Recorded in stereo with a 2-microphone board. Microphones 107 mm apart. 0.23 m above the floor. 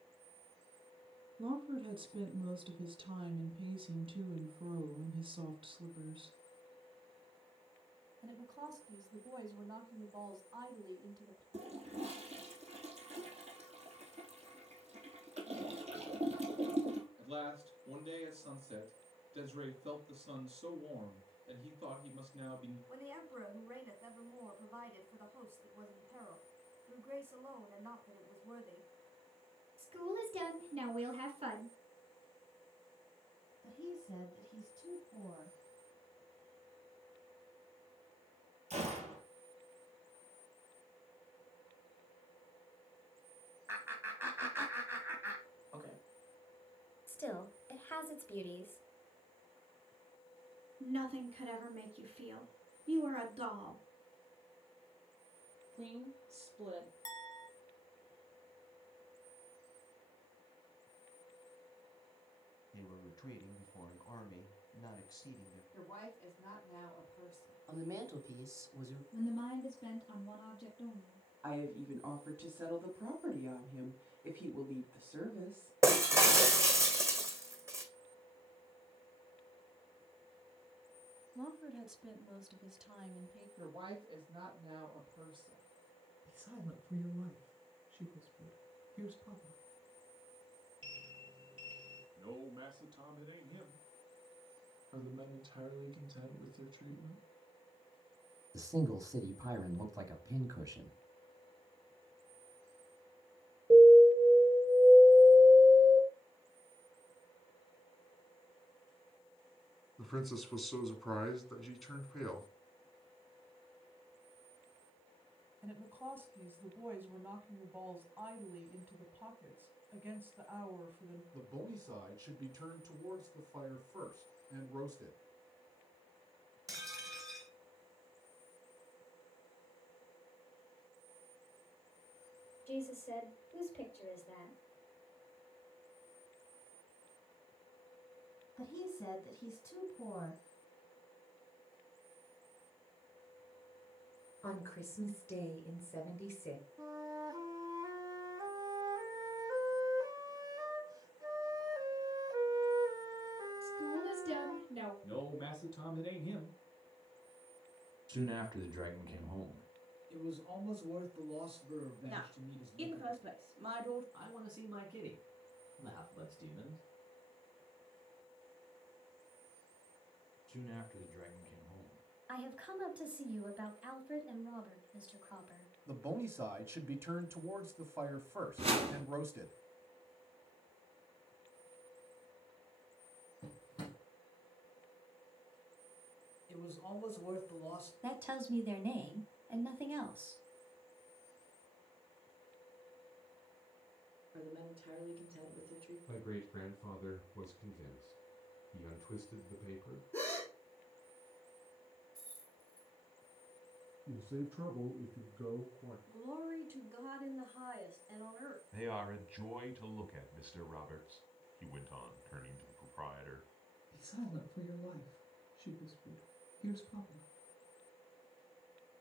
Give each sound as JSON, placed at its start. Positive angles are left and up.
{"t": 1.4, "sound": "a woman speaking", "side_deg": -50, "distance_m": 1.7}
{"t": 8.2, "sound": "a woman speaking", "side_deg": -35, "distance_m": 1.6}
{"t": 11.5, "sound": "a toilet flushing", "side_deg": -75, "distance_m": 1.4}
{"t": 17.2, "sound": "a man speaking", "side_deg": -65, "distance_m": 2.5}
{"t": 22.9, "sound": "a woman speaking", "side_deg": -20, "distance_m": 2.5}
{"t": 29.8, "sound": "a woman speaking", "side_deg": -60, "distance_m": 3.0}
{"t": 33.6, "sound": "a woman speaking", "side_deg": 35, "distance_m": 4.5}
{"t": 38.7, "sound": "a gunshot", "side_deg": -80, "distance_m": 2.5}
{"t": 43.7, "sound": "laughter", "side_deg": -20, "distance_m": 1.5}
{"t": 47.1, "sound": "a woman speaking", "side_deg": 20, "distance_m": 1.0}
{"t": 50.8, "sound": "a woman speaking", "side_deg": -60, "distance_m": 2.5}
{"t": 55.7, "sound": "a woman speaking", "side_deg": -65, "distance_m": 3.0}
{"t": 57.0, "sound": "a clink", "side_deg": 30, "distance_m": 0.9}
{"t": 62.7, "sound": "a man speaking", "side_deg": 35, "distance_m": 1.6}
{"t": 65.7, "sound": "a woman speaking", "side_deg": 15, "distance_m": 4.5}
{"t": 67.7, "sound": "a woman speaking", "side_deg": -25, "distance_m": 1.4}
{"t": 69.1, "sound": "a woman speaking", "side_deg": 40, "distance_m": 4.0}
{"t": 71.4, "sound": "a woman speaking", "side_deg": -20, "distance_m": 1.6}
{"t": 75.8, "sound": "breaking glass", "side_deg": -25, "distance_m": 1.0}
{"t": 81.3, "sound": "a woman speaking", "side_deg": -5, "distance_m": 1.1}
{"t": 83.6, "sound": "a woman speaking", "side_deg": -40, "distance_m": 2.0}
{"t": 86.2, "sound": "a woman speaking", "side_deg": -15, "distance_m": 2.0}
{"t": 90.8, "sound": "a sliding door", "side_deg": -45, "distance_m": 2.5}
{"t": 92.2, "sound": "a man speaking", "side_deg": -40, "distance_m": 2.0}
{"t": 94.9, "sound": "a man speaking", "side_deg": -45, "distance_m": 2.0}
{"t": 98.5, "sound": "a man speaking", "side_deg": -30, "distance_m": 1.1}
{"t": 103.7, "sound": "an alarm", "side_deg": -45, "distance_m": 2.5}
{"t": 110.0, "sound": "a man speaking", "side_deg": 0, "distance_m": 1.6}
{"t": 115.6, "sound": "a woman speaking", "side_deg": -15, "distance_m": 1.6}
{"t": 121.3, "sound": "a man speaking", "side_deg": -35, "distance_m": 1.7}
{"t": 126.7, "sound": "dishes clattering", "side_deg": -30, "distance_m": 1.8}
{"t": 132.7, "sound": "a woman speaking", "side_deg": 20, "distance_m": 4.5}
{"t": 138.6, "sound": "a woman speaking", "side_deg": 25, "distance_m": 1.6}
{"t": 144.4, "sound": "a woman speaking", "side_deg": 20, "distance_m": 3.0}
{"t": 146.8, "sound": "a flute", "side_deg": -30, "distance_m": 0.8}
{"t": 153.6, "sound": "a woman speaking", "side_deg": -65, "distance_m": 2.5}
{"t": 155.0, "sound": "a man speaking", "side_deg": 35, "distance_m": 3.5}
{"t": 158.1, "sound": "a man speaking", "side_deg": -45, "distance_m": 1.8}
{"t": 160.1, "sound": "a man speaking", "side_deg": -55, "distance_m": 2.5}
{"t": 162.1, "sound": "a woman speaking", "side_deg": -60, "distance_m": 2.5}
{"t": 164.1, "sound": "a man speaking", "side_deg": -15, "distance_m": 2.0}
{"t": 170.5, "sound": "a man speaking", "side_deg": 5, "distance_m": 1.9}
{"t": 172.3, "sound": "a woman speaking", "side_deg": -10, "distance_m": 1.7}
{"t": 175.9, "sound": "a man speaking", "side_deg": -20, "distance_m": 1.0}
{"t": 178.6, "sound": "a whoosh", "side_deg": -60, "distance_m": 1.7}
{"t": 183.4, "sound": "a drawer", "side_deg": 35, "distance_m": 3.5}
{"t": 186.5, "sound": "a man speaking", "side_deg": 20, "distance_m": 1.8}
{"t": 188.0, "sound": "a woman speaking", "side_deg": -20, "distance_m": 1.7}
{"t": 194.3, "sound": "a man speaking", "side_deg": -55, "distance_m": 3.0}
{"t": 196.1, "sound": "a man speaking", "side_deg": 25, "distance_m": 1.6}
{"t": 200.1, "sound": "a gasp", "side_deg": 15, "distance_m": 1.6}
{"t": 202.2, "sound": "keys jangling", "side_deg": -35, "distance_m": 2.5}
{"t": 204.1, "sound": "a man speaking", "side_deg": -25, "distance_m": 2.5}
{"t": 206.1, "sound": "a woman speaking", "side_deg": -20, "distance_m": 2.0}
{"t": 208.7, "sound": "a man speaking", "side_deg": -10, "distance_m": 1.8}
{"t": 213.9, "sound": "a woman speaking", "side_deg": 35, "distance_m": 4.0}